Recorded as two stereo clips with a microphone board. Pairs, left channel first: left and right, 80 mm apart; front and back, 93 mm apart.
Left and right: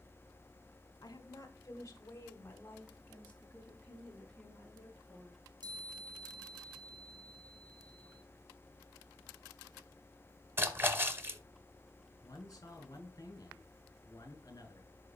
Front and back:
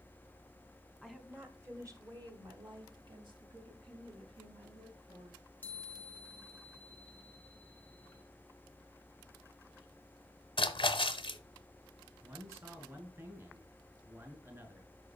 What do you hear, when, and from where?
1.0 s a woman speaking: 100° left, 1.2 m; by 5.4 s 170° left, 4 m
5.6 s a chime: 70° right, 5 m
10.6 s a splash: 30° right, 0.9 m
12.2 s a man speaking: 125° left, 3 m